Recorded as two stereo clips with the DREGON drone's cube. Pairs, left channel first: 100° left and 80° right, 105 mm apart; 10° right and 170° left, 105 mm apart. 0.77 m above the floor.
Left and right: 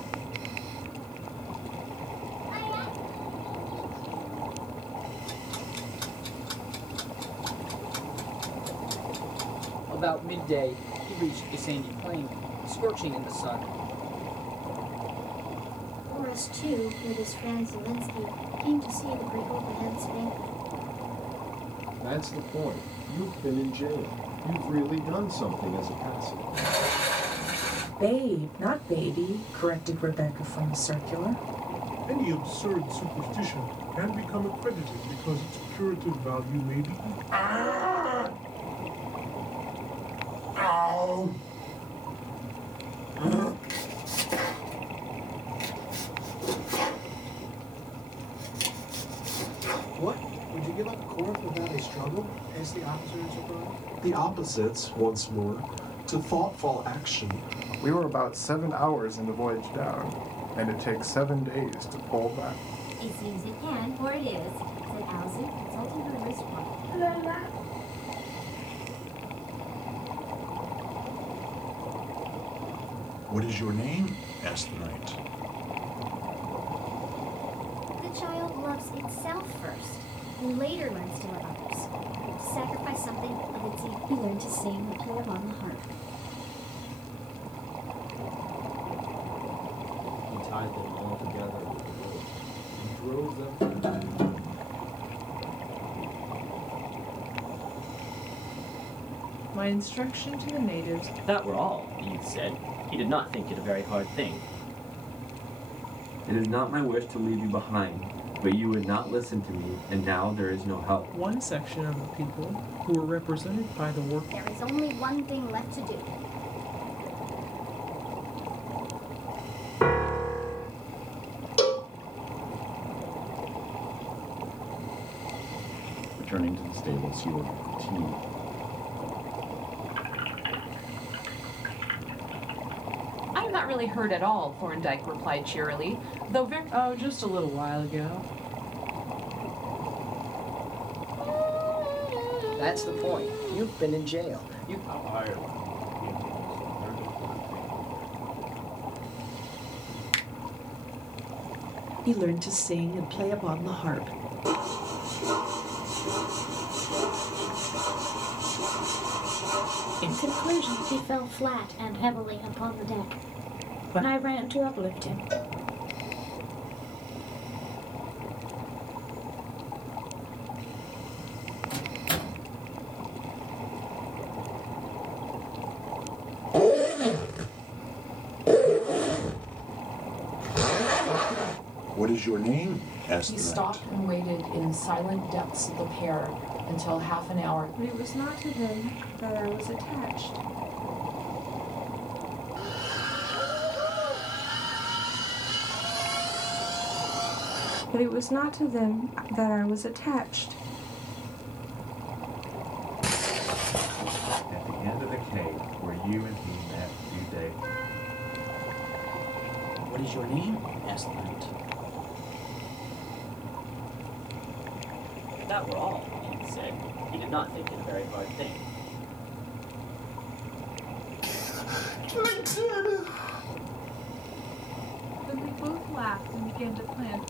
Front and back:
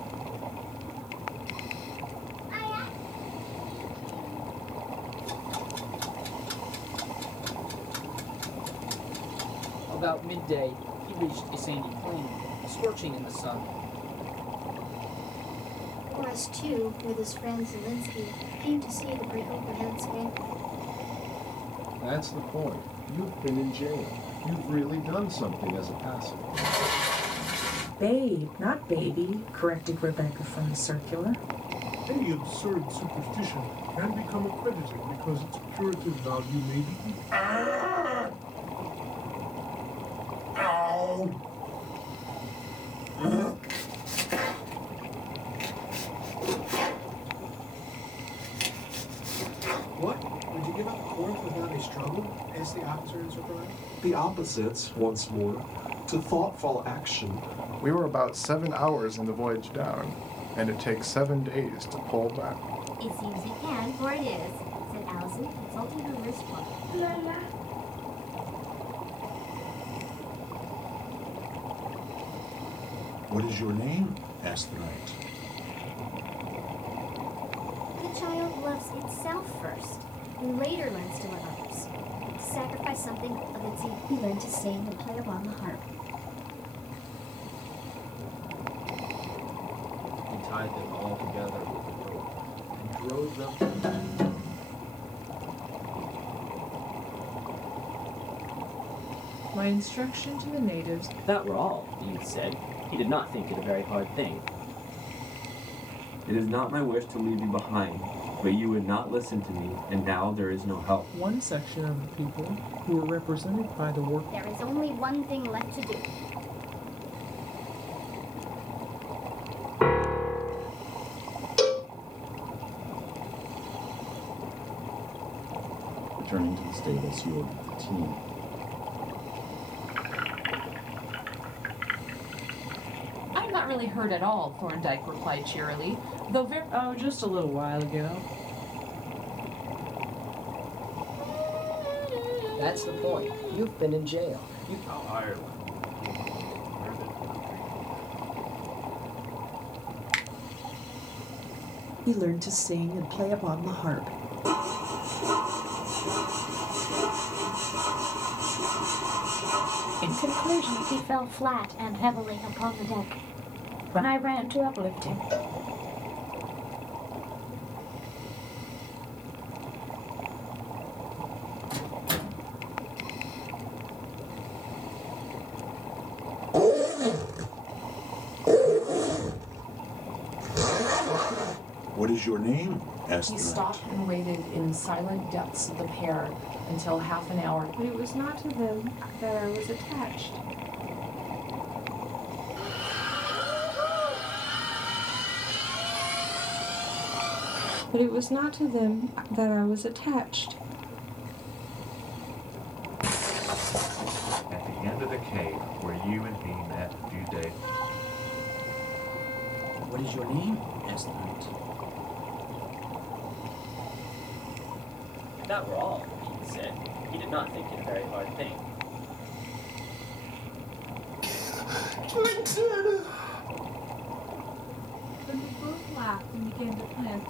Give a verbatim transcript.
About midday, he reached a sandy plain, scorching in the sun. Boris, too, with his friend Zelensky, came to see the Preobrazhensky banquet. That's the point. You've been in jail. You've really done something as a pacifist. Babe, not baby, corrected Rebecca from the circular. Any absurd superstition can become accredited because its curative value may be... Ah! Ow! What? Would you give up court without a struggle? Asked the officer in surprise. The opposites, once more, to thoughtful action. We were about seven hours in the voyage down, and it takes seven days to pull back. It seems it can, for it is, said Allison, consulting her wristwatch. La la. What is your name? Asked the knight. The child loves itself first, and later learns to love others. To sacrifice something of its own, we learn to sing and play upon the harp. He tied them all together with a rope and drove them from the town. My instruction to the natives... If that were all, the youth said. He did not think it a very hard thing. It is not my wish to leave you behind, but you would not listen to me, and now there is no help. One section of the people, who were represented by the work... There is only one thing left to do. Returning to the stables, you will continue. Really heard at all, Thorndyke replied cheerily, though very... Oh, just a little while ago. That's the point. You've been in jail. You... Oh, Ireland. He learned to sing and play upon the harp. In conclusion, he fell flat and heavily upon the deck. When I ran to uplift him. What is your name? Asked he stopped and waited in silent depths of the pair until half an hour. It was not to him that I was attached. But it was not to them that I was attached. At the end of the cave, where you and he met, you day. What is your name? Asked the knight. If that were all, he said, he did not think it a very hard thing. Then we both laughed and began to plan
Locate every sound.
2.5 s a child speaking: 90° left, 1.5 m; by 4.4 s 175° right, 0.8 m
5.2 s ticking: 60° left, 1.9 m
9.9 s a man speaking: 45° left, 1.4 m
16.1 s a woman speaking: 80° left, 2 m
22.0 s a man speaking: 25° right, 0.8 m
26.5 s a sliding door: 90° left, 2 m
28.0 s a woman speaking: 45° left, 1.5 m
32.1 s a man speaking: 140° left, 1.4 m
37.3 s a shout: 75° left, 2.5 m
43.6 s chopping: 65° left, 1.1 m
50.0 s a man speaking: 55° left, 1.4 m
54.0 s a man speaking: 50° left, 2 m
57.8 s a man speaking: 80° left, 0.6 m
63.0 s a woman speaking: 80° left, 2.5 m
66.9 s a child speaking: 170° left, 1.3 m
73.3 s a man speaking: 170° right, 1.2 m
78.0 s a woman speaking: 40° right, 0.8 m
84.1 s a woman speaking: 80° right, 0.9 m
90.3 s a man speaking: 65° left, 2.5 m
93.6 s tapping: 75° left, 1.0 m
99.5 s a woman speaking: 135° left, 0.6 m
101.2 s a man speaking: 5° right, 1.0 m
106.3 s a man speaking: 140° right, 1.3 m
111.1 s a woman speaking: 175° right, 0.6 m
114.3 s a woman speaking: 115° left, 0.7 m
119.8 s a piano: 60° left, 0.8 m
121.6 s a cowbell: 75° left, 1.4 m
126.2 s a man speaking: 165° left, 0.5 m
129.9 s keys jangling: 110° right, 0.6 m
133.3 s a woman speaking: 155° right, 1.2 m
136.7 s a woman speaking: 140° right, 0.9 m
141.2 s singing: 50° left, 1.5 m
142.6 s a man speaking: 175° right, 1.0 m
144.9 s a man speaking: 55° left, 2 m
150.1 s a finger snap: 90° left, 0.5 m
152.1 s a woman speaking: 160° right, 0.8 m
154.4 s dishes clattering: 130° right, 0.6 m
160.0 s a woman speaking: 100° left, 1.3 m
165.3 s a cowbell: 40° left, 1.9 m
171.7 s a microwave: 130° left, 1.1 m
176.5 s a zipper: 170° left, 0.6 m
181.9 s a man speaking: 45° left, 1.5 m
183.3 s a woman speaking: 50° left, 1.7 m
187.8 s a woman speaking: 100° left, 1.2 m
192.6 s a splash: 120° right, 1.1 m
197.9 s a woman speaking: 155° left, 0.6 m
203.0 s footsteps: 15° left, 0.7 m; by 204.4 s 25° left, 1.2 m
204.5 s a man speaking: 95° right, 1.1 m
207.6 s a flute: 40° left, 1.5 m
209.9 s a man speaking: 135° left, 1.2 m
215.4 s a man speaking: 75° left, 2.5 m
221.2 s a sneeze: 135° left, 0.6 m
225.3 s a woman speaking: 25° left, 1.3 m